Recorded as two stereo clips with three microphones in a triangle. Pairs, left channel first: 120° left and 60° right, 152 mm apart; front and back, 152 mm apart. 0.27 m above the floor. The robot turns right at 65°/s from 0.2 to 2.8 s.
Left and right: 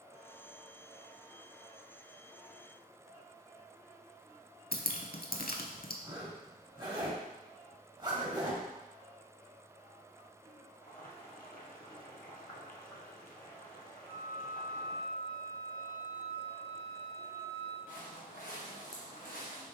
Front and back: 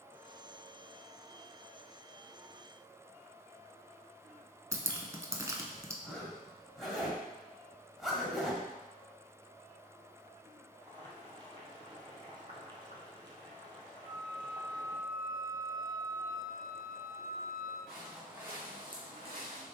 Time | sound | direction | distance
4.7 | dripping | 115° left | 0.5 m
6.0 | a zipper | 90° right | 1.0 m
10.8 | boiling | 120° left | 1.0 m
14.0 | a flute | 120° left | 2 m
17.9 | footsteps | 95° left | 1.6 m